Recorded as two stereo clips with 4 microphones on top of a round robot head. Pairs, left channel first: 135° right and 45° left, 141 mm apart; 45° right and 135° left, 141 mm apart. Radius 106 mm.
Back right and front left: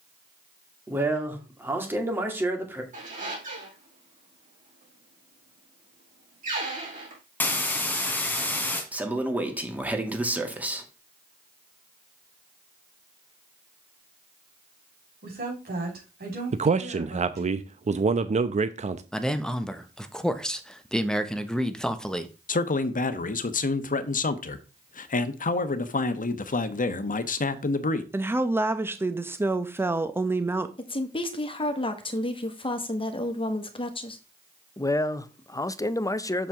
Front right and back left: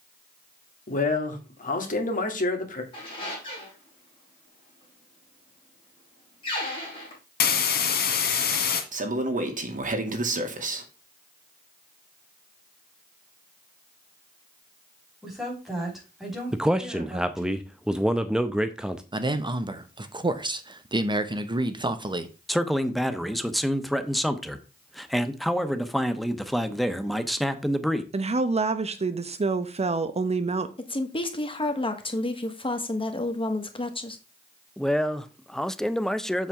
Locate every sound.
0.9 s a man speaking: 30° right, 2 m
2.9 s a squeak: 10° left, 5 m
7.4 s a hiss: 55° right, 1.6 m
8.9 s a man speaking: 125° left, 2 m
15.2 s a woman speaking: 45° left, 5.5 m
16.5 s a man speaking: 50° left, 0.7 m
19.1 s a man speaking: 145° left, 1.2 m
22.5 s a man speaking: 135° right, 1.0 m
28.1 s a woman speaking: 115° left, 0.8 m
30.8 s a woman speaking: 90° right, 1.7 m
34.8 s a man speaking: 130° right, 0.7 m